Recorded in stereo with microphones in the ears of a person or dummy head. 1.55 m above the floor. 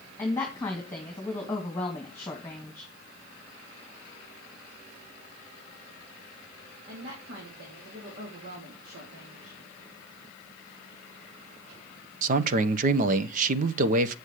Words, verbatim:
And that kind of thing is a little overwhelming at short range. And that kind of thing is a little overwhelming at short range. Sauntering dreamily, she moved away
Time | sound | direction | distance
0.2 | a woman speaking | 20° left (ahead or behind) | 2.5 m
6.9 | a woman speaking | 50° right (ahead or behind) | 3.5 m
12.2 | a man speaking | 55° right (ahead or behind) | 0.9 m